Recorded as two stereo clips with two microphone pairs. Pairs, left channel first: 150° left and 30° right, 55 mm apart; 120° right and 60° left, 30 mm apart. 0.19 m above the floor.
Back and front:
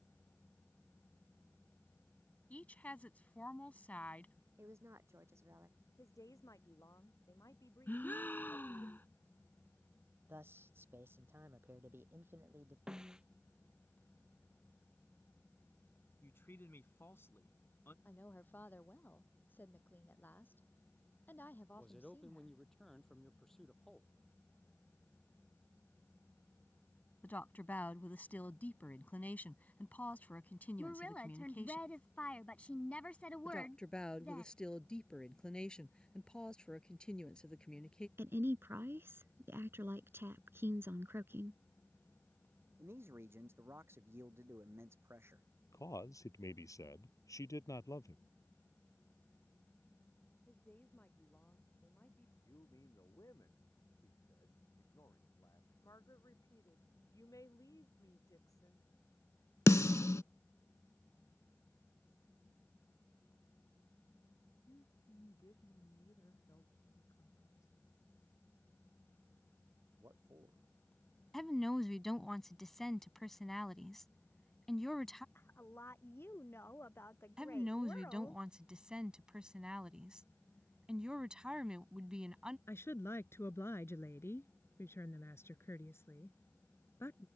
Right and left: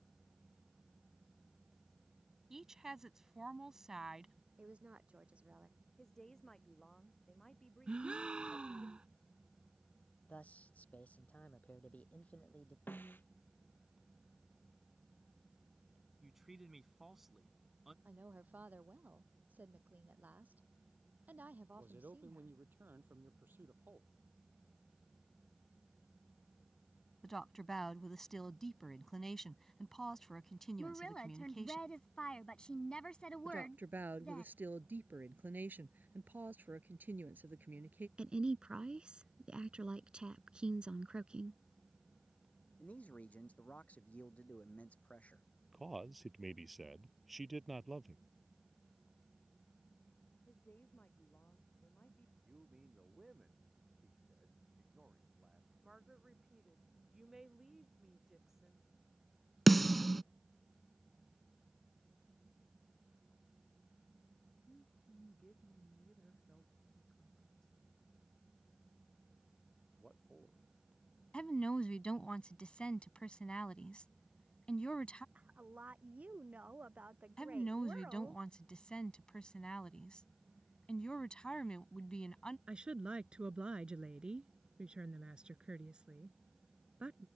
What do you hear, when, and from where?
2.5 s a woman speaking: 115° left
4.6 s a woman speaking: 5° left
6.0 s a woman speaking: 165° left
7.9 s a gasp: 105° left
10.3 s a man speaking: 80° right
12.9 s a snare drum: 110° right
16.2 s a man speaking: 135° left
18.1 s a woman speaking: 95° left
21.8 s a man speaking: 65° left
27.2 s a woman speaking: 165° left
30.8 s a woman speaking: 160° right
33.5 s a woman speaking: 75° left
38.2 s a woman speaking: 5° left
42.8 s a man speaking: 75° right
45.7 s a man speaking: 145° left
50.5 s a woman speaking: 150° right
52.4 s a man speaking: 140° left
55.8 s a woman speaking: 140° left
59.7 s a snare drum: 145° left
64.7 s a woman speaking: 170° left
70.0 s a man speaking: 45° right
71.3 s a woman speaking: 130° right
75.3 s a woman speaking: 105° left
77.4 s a woman speaking: 90° right
82.7 s a woman speaking: 115° left